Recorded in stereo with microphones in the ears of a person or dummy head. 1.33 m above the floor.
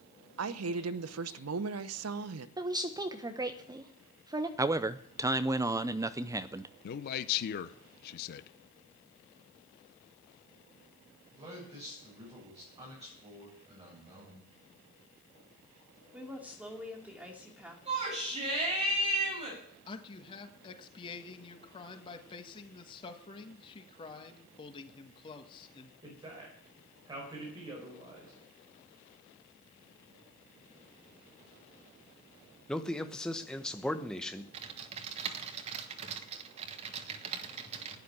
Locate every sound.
0.4 s a woman speaking: 80° right, 0.8 m
2.6 s a woman speaking: 20° right (ahead or behind), 1.3 m
4.6 s a man speaking: 15° right (ahead or behind), 0.5 m
6.8 s a man speaking: 45° left (ahead or behind), 0.7 m
11.3 s a man speaking: 30° right (ahead or behind), 8 m
16.1 s a woman speaking: 5° right (ahead or behind), 2.5 m
17.9 s a shout: 35° right (ahead or behind), 8 m
19.9 s a man speaking: 25° left (ahead or behind), 1.5 m
26.0 s a man speaking: 25° right (ahead or behind), 4.5 m
32.7 s a man speaking: 5° left (ahead or behind), 0.9 m
34.5 s typing on a keyboard: 35° right (ahead or behind), 1.4 m